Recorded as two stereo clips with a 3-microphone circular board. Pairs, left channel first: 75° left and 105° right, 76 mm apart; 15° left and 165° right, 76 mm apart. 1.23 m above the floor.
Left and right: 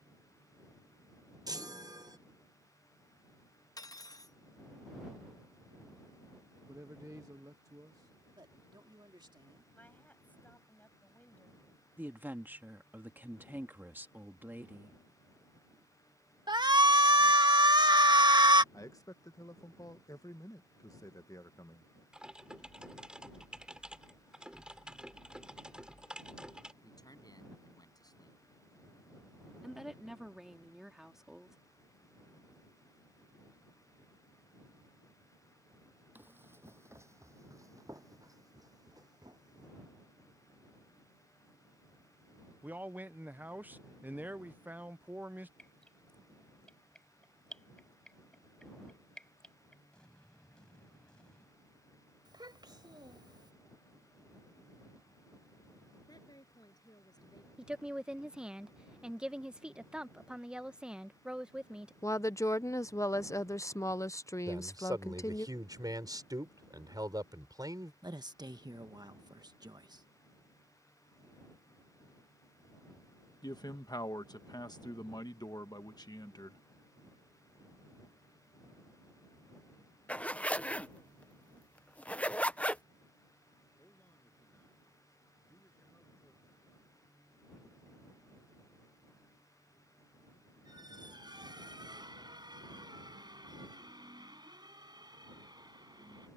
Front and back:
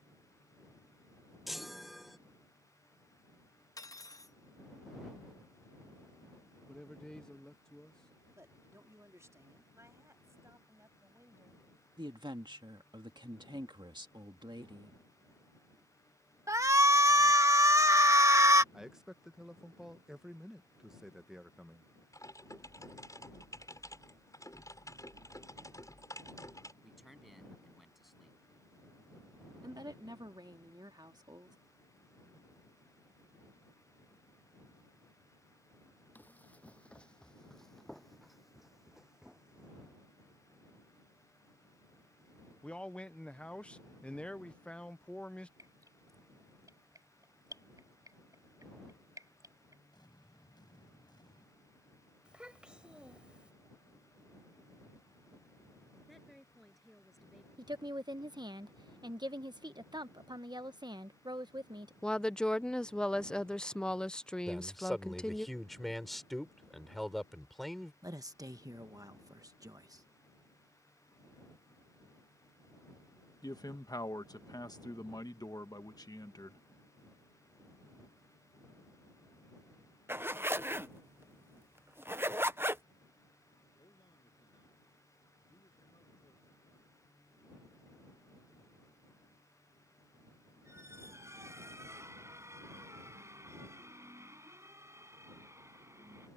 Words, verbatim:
Whatever days are left to us. But don't you understand? My hat's stopping up the window. The adventure of the cantankerous old lady. I expect the telephone call every minute to say that they are coming. We turned in and went to sleep. And that it never rained in your household. We all went in the house, and there we found poor Miss... He took me within his hand, and giving his feet a thump upon the yellow sand, rose with me to... While the Jordan, as well as other smaller streams, then flow suddenly continue... the huge man stooped and held up in plain... Let us stay here a while first, Joyce. Give him power to pass through the mighty door by which he entered.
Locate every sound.
1.5 s a chime: 75° right
3.8 s cutlery clinking: 50° left
6.7 s a man speaking: 65° right
8.3 s a man speaking: 115° right
9.7 s a woman speaking: 145° left
12.0 s a woman speaking: 170° right
16.5 s a shout: 120° right
18.7 s a man speaking: 110° left
22.1 s typing on a keyboard: 25° right
26.8 s a man speaking: 105° left
29.6 s a woman speaking: 170° left
36.1 s running footsteps: 45° right; by 39.7 s 85° right
42.6 s a man speaking: 50° right
45.6 s dripping: 155° left
49.9 s an explosion: 5° right
52.2 s a child speaking: 90° right
56.1 s a woman speaking: 105° left
57.6 s a woman speaking: 175° left
62.0 s a woman speaking: 90° left
64.5 s a man speaking: 75° right
68.0 s a man speaking: 130° right
73.4 s a man speaking: 50° left
80.1 s a zipper: 140° left
83.8 s a man speaking: 10° left
90.7 s a squeak: 115° right